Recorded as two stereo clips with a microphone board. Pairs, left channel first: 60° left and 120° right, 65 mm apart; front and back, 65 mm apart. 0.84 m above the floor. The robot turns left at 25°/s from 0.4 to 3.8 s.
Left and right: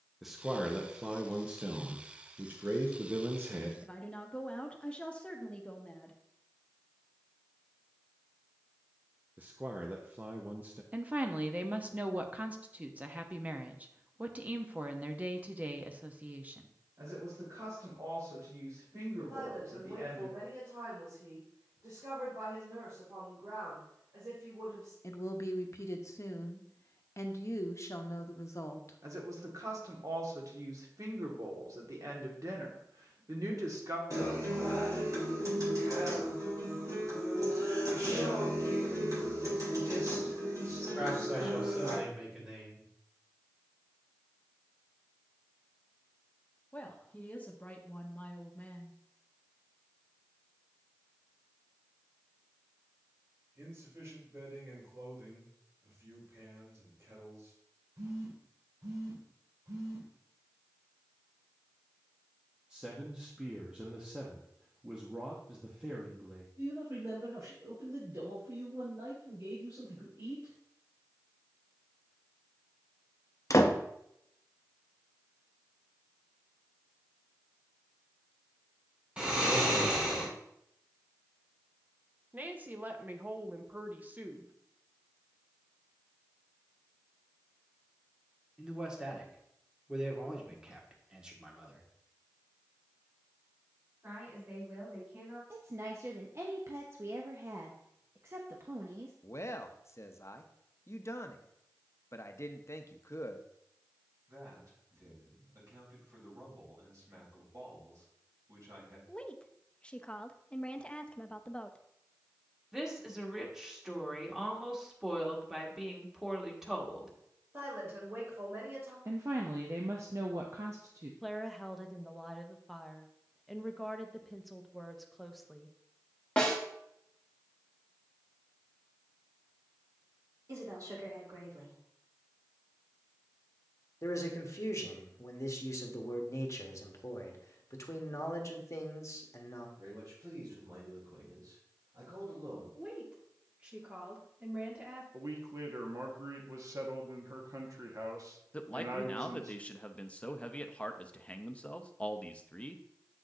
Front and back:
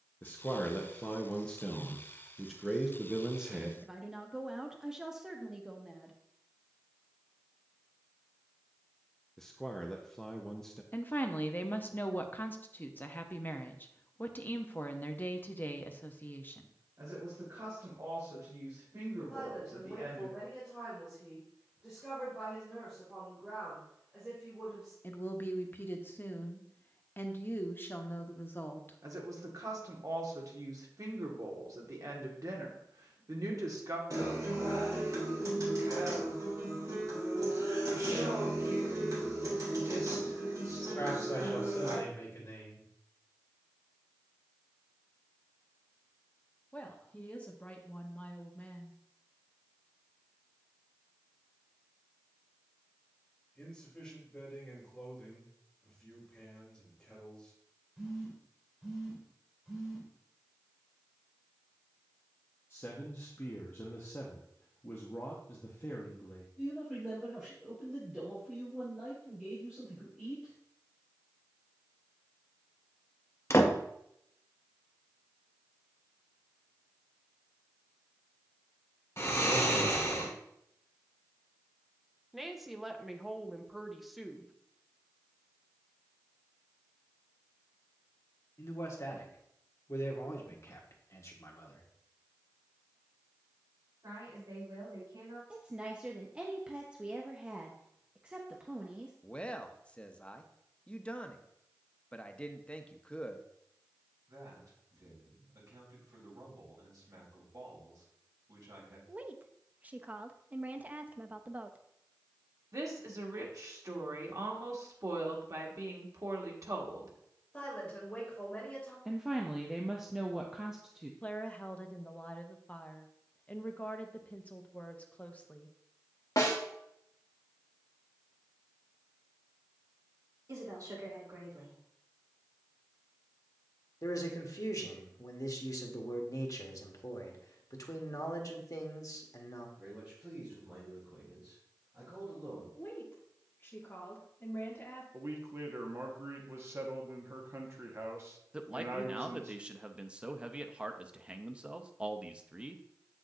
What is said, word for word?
The squire let fly one stone, which grazed the villain's head. If I do not go out, I shall certainly go mad. The squire let fly one stone. And finally, they must know what constitutes a happy marriage, what to aim for in their day-to-day association. As it was the custom also to use finger blows at the end. For many a time was he discovered by his nurse upon the ground, as if he would have. It will be repeated soon, and you shall know the result. As it was the custom also to use finger bowls at the end of dinner, the new discovery. Perhaps I shall someday make a name. Well, he is a bright one, my old man. Insufficient bedding and clothing, a few pans and kettles. Seven spears, and the seventh was wrought as the fairy blade. Do you not remember how she opened the door for you one night and gave you something to eat? Nancy let me hold him purty soon. In the west attic, where they have always been kept, answered my mother. Try as they will, they cannot. It's nicer than any pets we ever had, except the ponies. Well, says I, you done it, but I didn't think you could. That, David, accounted for the rumble and smack of balls, which I had. Wait, she called, and ran to ask him about the boat. This is a rich story, almost spoiled by being poorly told. Silent and wakeful many a time. And finally, they must know what constitutes. Clara held it in the light of the fire and regarded the penciled words closely. Isabel shook her head gravely. There is a confusion, when this use of the word nature is employed, between knowledge of things and not. Very much pleased with my new acquaintance. I called alone. Wait, she called, and ran to ask. A week later, Marguerite was settled in her country house. Is it likely now that they should have been so heavy at heart as to hang themselves, all these three?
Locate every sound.
0.2 s a man speaking: 35° right, 0.8 m; by 3.7 s 120° right, 0.8 m
3.8 s a woman speaking: 110° left, 0.9 m
9.4 s a man speaking: 75° right, 0.6 m
10.9 s a woman speaking: 60° right, 0.8 m
17.0 s a woman speaking: 135° right, 3.5 m
19.3 s a woman speaking: 100° right, 3 m
25.0 s a woman speaking: 45° left, 0.8 m
29.0 s a woman speaking: 150° right, 1.7 m
34.1 s a guitar: 150° right, 3 m
41.0 s a man speaking: 50° right, 2.5 m
46.7 s a woman speaking: 40° left, 1.0 m
53.5 s a man speaking: 80° right, 3.5 m
58.0 s a phone buzzing: 100° right, 2.5 m
62.7 s a man speaking: 50° right, 0.9 m
66.6 s a man speaking: 100° right, 4 m
73.5 s a door slam: 40° left, 0.6 m
79.2 s snoring: 50° right, 2.5 m
82.3 s a woman speaking: 95° right, 0.8 m
88.6 s a man speaking: 45° right, 1.6 m
94.0 s a woman speaking: straight behind, 4 m
95.5 s a woman speaking: 115° right, 0.7 m
99.2 s a man speaking: 65° left, 0.6 m
104.3 s a man speaking: 150° right, 3.5 m
109.1 s a woman speaking: 125° left, 0.5 m
112.7 s a woman speaking: 155° left, 1.5 m
117.5 s a woman speaking: 70° right, 3 m
119.0 s a woman speaking: 100° right, 0.6 m
121.2 s a woman speaking: 30° right, 0.7 m
126.4 s a snare drum: 15° right, 1.8 m
130.5 s a woman speaking: 150° right, 3 m
134.0 s a man speaking: 25° left, 1.2 m
139.8 s a man speaking: 115° right, 4 m
142.7 s a woman speaking: 55° right, 1.9 m
145.1 s a man speaking: 140° right, 1.3 m
148.5 s a man speaking: 120° left, 0.6 m